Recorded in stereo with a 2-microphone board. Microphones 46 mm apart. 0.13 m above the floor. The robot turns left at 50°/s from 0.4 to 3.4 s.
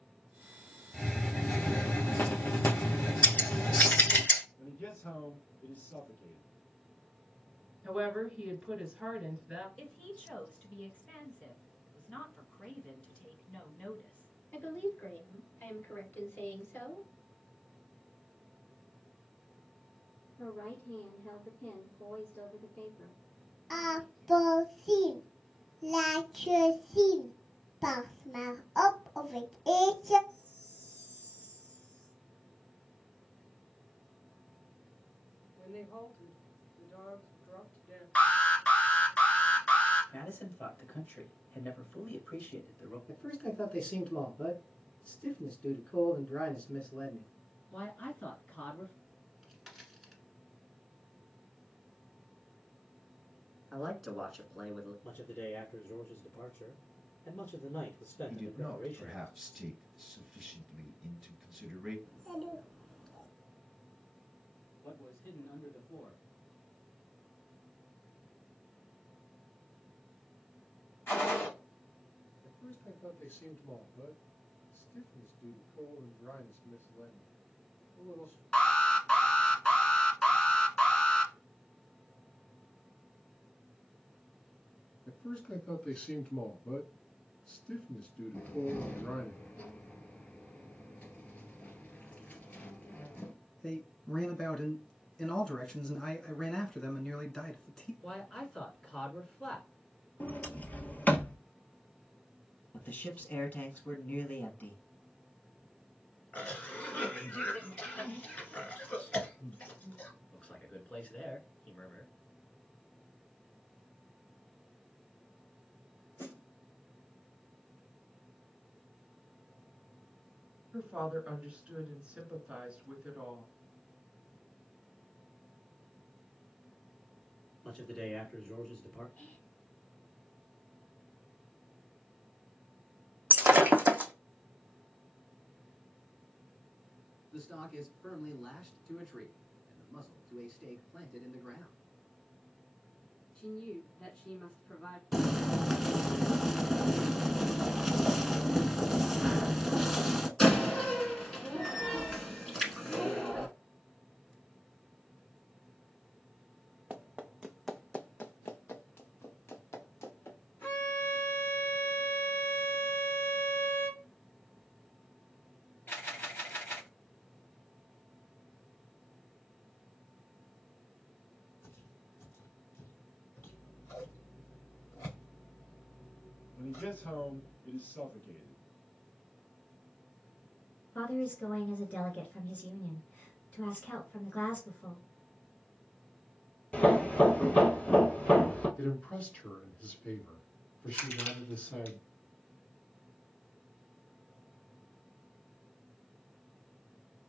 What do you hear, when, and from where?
0.9 s a hiss: straight behind, 1.1 m; by 4.2 s 55° left, 1.1 m
3.2 s scissors: 45° left (ahead or behind), 0.7 m
4.6 s a man speaking: 45° left (ahead or behind), 2 m
7.8 s a woman speaking: 10° right (ahead or behind), 1.7 m
9.8 s a woman speaking: 30° left (ahead or behind), 1.5 m
14.5 s a woman speaking: 55° left (ahead or behind), 2 m
20.4 s a woman speaking: 35° left (ahead or behind), 2 m
23.7 s singing: centre (ahead or behind), 0.9 m
30.3 s a chime: 40° left (ahead or behind), 1.6 m
35.6 s a woman speaking: 30° left (ahead or behind), 1.6 m
38.1 s an alarm: 30° left (ahead or behind), 1.0 m
40.1 s a man speaking: 50° left (ahead or behind), 2.5 m
43.1 s a man speaking: 25° left (ahead or behind), 1.3 m
47.7 s a man speaking: 35° left (ahead or behind), 1.9 m
49.1 s a crack: centre (ahead or behind), 1.5 m
53.7 s a man speaking: 5° left (ahead or behind), 1.1 m
55.0 s a man speaking: 40° left (ahead or behind), 2.5 m
58.3 s a man speaking: centre (ahead or behind), 1.7 m
62.1 s a child speaking: 10° left (ahead or behind), 1.3 m
64.8 s a man speaking: 60° left (ahead or behind), 3 m
71.1 s a gunshot: 60° left (ahead or behind), 3 m
72.4 s a man speaking: 55° left (ahead or behind), 2.5 m
78.5 s an alarm: 20° left (ahead or behind), 0.8 m
85.1 s a man speaking: 20° left (ahead or behind), 1.2 m
88.3 s a cupboard door: 35° left (ahead or behind), 2.5 m
93.6 s a man speaking: 15° left (ahead or behind), 1.4 m
98.0 s a man speaking: 15° left (ahead or behind), 1.9 m
100.2 s a sliding door: 40° left (ahead or behind), 0.8 m
102.7 s a man speaking: 40° left (ahead or behind), 2.5 m
106.3 s a cough: 35° left (ahead or behind), 1.6 m
110.3 s a man speaking: 30° left (ahead or behind), 1.4 m
116.2 s a snare drum: 60° left (ahead or behind), 3 m
120.7 s a woman speaking: 25° right (ahead or behind), 1.4 m
127.6 s a man speaking: 10° left (ahead or behind), 1.7 m
129.2 s whispering: 50° left (ahead or behind), 2 m
133.3 s breaking glass: 40° right (ahead or behind), 0.7 m
137.3 s a man speaking: 10° left (ahead or behind), 1.5 m
143.3 s a woman speaking: 20° left (ahead or behind), 1.2 m
145.1 s boiling: 5° right (ahead or behind), 0.5 m
150.4 s a door slam: 15° left (ahead or behind), 1.3 m
152.5 s a splash: 5° left (ahead or behind), 1.4 m
156.9 s running footsteps: 30° right (ahead or behind), 0.8 m; by 160.4 s 85° left, 1.7 m
160.6 s a violin: 55° left (ahead or behind), 2.5 m
165.9 s a camera shutter: 45° left (ahead or behind), 3 m
171.6 s footsteps: 60° left (ahead or behind), 1.3 m; by 174.2 s 75° left (ahead or behind), 2.5 m
173.5 s scissors: 75° left (ahead or behind), 2 m
176.6 s a man speaking: 40° left (ahead or behind), 1.9 m
180.9 s a woman speaking: 45° left (ahead or behind), 2.0 m
186.7 s hammering: 30° left (ahead or behind), 1.1 m
188.8 s a man speaking: 30° left (ahead or behind), 1.8 m
191.0 s crushing: 45° left (ahead or behind), 2.5 m